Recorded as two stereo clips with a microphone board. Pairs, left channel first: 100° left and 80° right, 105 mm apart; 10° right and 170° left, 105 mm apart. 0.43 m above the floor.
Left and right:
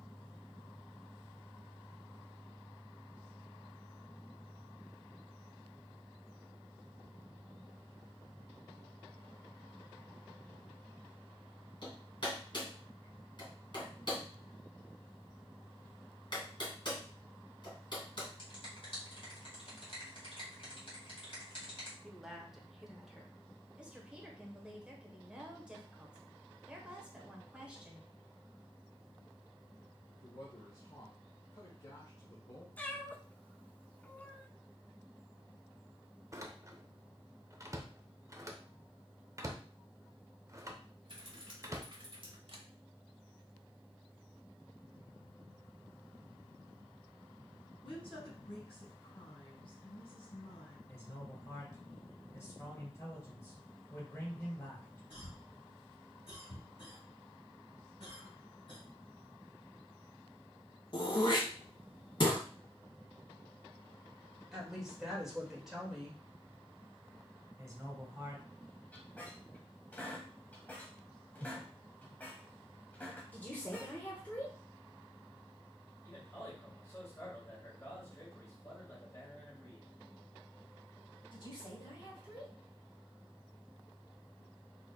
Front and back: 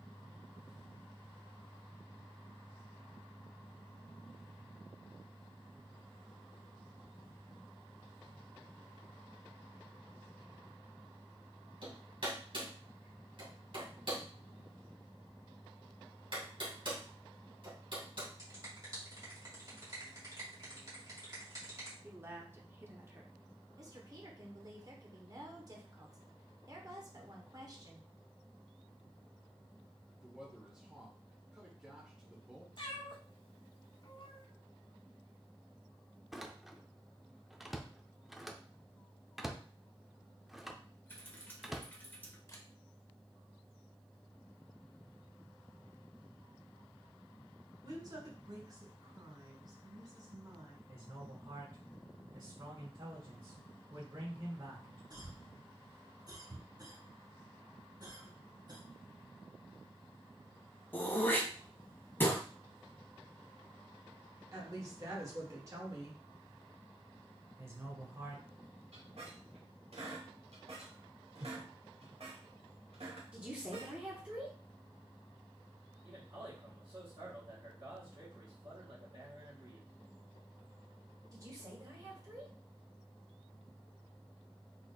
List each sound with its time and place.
11.8 s hammering: 140° left, 2.5 m
18.4 s a finger snap: 120° left, 2 m
22.0 s a woman speaking: 160° right, 0.8 m
23.8 s a woman speaking: 155° right, 1.2 m
30.1 s a man speaking: 95° left, 1.1 m
32.8 s a cat meowing: 25° left, 0.7 m
36.3 s a door slam: 105° right, 0.6 m
41.1 s typing on a keyboard: 75° right, 1.3 m
42.5 s a camera shutter: 65° right, 0.9 m
47.8 s a woman speaking: 125° left, 3 m
50.9 s a man speaking: 150° left, 1.8 m
55.1 s a cough: 125° left, 3 m
60.9 s throat clearing: 60° left, 1.0 m
64.5 s a woman speaking: 160° right, 1.6 m
67.6 s a man speaking: 130° right, 2 m
68.9 s a squeak: 175° left, 1.1 m
73.3 s a woman speaking: 120° left, 1.2 m
76.0 s a man speaking: 155° left, 2.5 m
81.3 s a woman speaking: 125° left, 2.5 m